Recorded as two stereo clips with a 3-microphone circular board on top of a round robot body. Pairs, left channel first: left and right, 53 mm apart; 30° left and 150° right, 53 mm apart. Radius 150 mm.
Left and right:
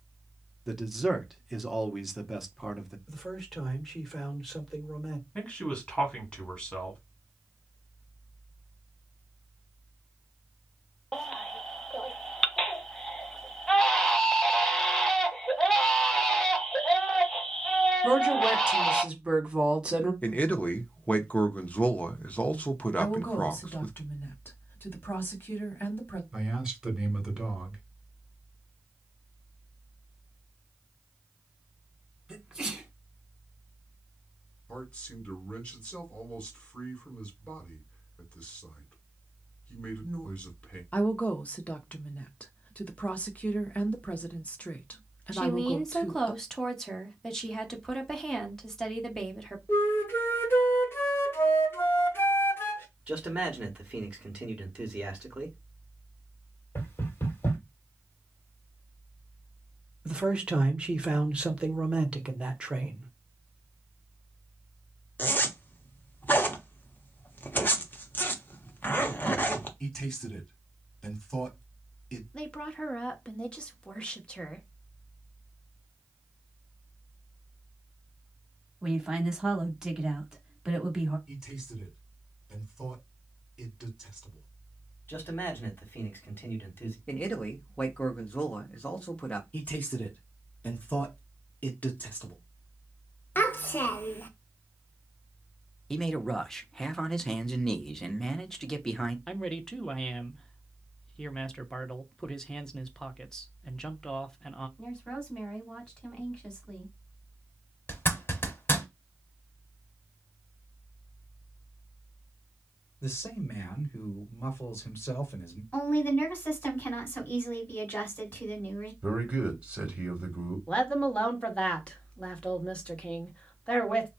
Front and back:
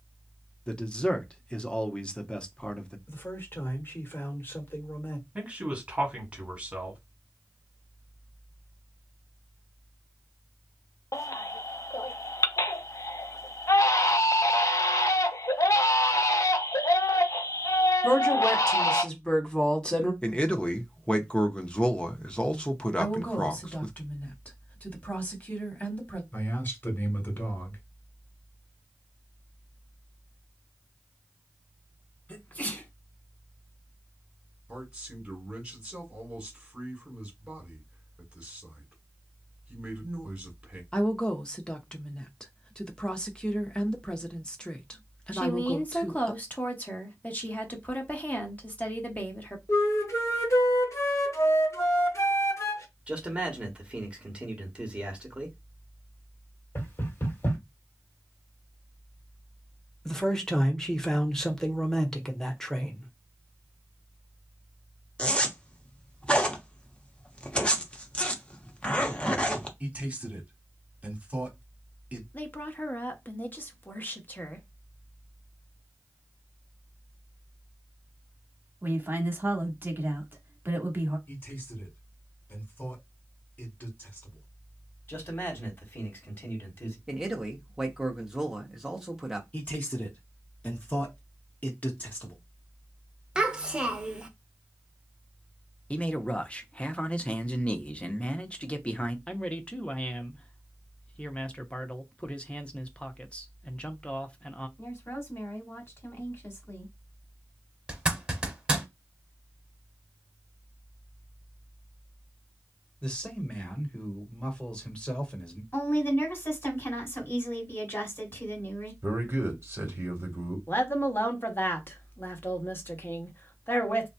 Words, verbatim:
The dessert is always the best part of the... The first time she found something romantic. I think she was talking to herself. Roger went to Missus Bergwald's and... In Italy, white gorgonzola is also put up in crocks. I will go, said Doctor Manette, to the prosecutor and the pre... I asked the name of the dog. Heart seemed to wrench itself almost free from his body at this sight. He made a noise of pain. I will go, said Doctor Manette, to the prosecutor and the president's straight. And she I will leaned so close towards her that she had to put up a hand to steady the babe at her. Just imagine it, the Phoenix continued enthusiastically. The first time she found something romantic in that train. He tasted it and thought it... They brought her up and they just worshipped her. When you find this hollow, dig it out. But it would be hard. He tasted it and thought it detestable. Just imagine it, the Phoenix continued enthusiastically. In Italy, white gorgonzola is also put up. He tasted it and thought it detestable. Awesome. He made a rush, half on his hands and knees, and managed to get behind... I'm ready too, I am. Here, Master Bartle put his hands in his pockets and jumped off and on. Nurse Rosemary watched him anxiously. The same man who muffles himself in his... Only the nervous system cannot so easily be adjusted to the new... Very good, said he of the group. Let them alone for that, laughed old Mister King. They're with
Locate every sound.
0.7 s a man speaking: 10° right, 0.9 m
3.1 s a man speaking: 5° left, 1.6 m
5.3 s a man speaking: 150° left, 1.9 m
11.1 s a baby crying: 5° left, 0.6 m
18.0 s a woman speaking: 30° right, 1.6 m
20.2 s a man speaking: 70° left, 0.9 m
23.0 s a woman speaking: 75° left, 1.8 m
26.3 s a man speaking: 15° right, 1.9 m
32.3 s a sneeze: 15° right, 1.9 m
34.7 s a man speaking: 140° left, 1.9 m
40.9 s a woman speaking: 80° left, 0.9 m
45.3 s a woman speaking: 15° left, 1.3 m
49.7 s a flute: 45° left, 1.2 m
53.1 s a man speaking: 125° right, 1.5 m
56.8 s knocking: 60° left, 1.7 m
60.0 s a man speaking: 45° right, 1.2 m
65.2 s a zipper: 80° left, 1.0 m
69.8 s a man speaking: 165° left, 1.7 m
72.3 s a woman speaking: 30° left, 1.2 m
78.8 s a woman speaking: 165° right, 1.5 m
81.3 s a man speaking: 10° right, 1.8 m
85.1 s a man speaking: 60° left, 1.7 m
87.1 s a man speaking: 140° left, 1.0 m
89.5 s a man speaking: 60° left, 1.3 m
93.3 s a child speaking: 135° left, 1.1 m
95.9 s a man speaking: 20° left, 0.8 m
99.3 s a man speaking: 30° left, 0.8 m
104.8 s a woman speaking: 20° left, 1.6 m
107.9 s a zipper: 135° left, 1.1 m
113.0 s a man speaking: 95° left, 1.3 m
115.7 s a woman speaking: 45° left, 2.0 m
119.0 s a man speaking: 145° right, 1.5 m
120.7 s a woman speaking: 30° left, 1.3 m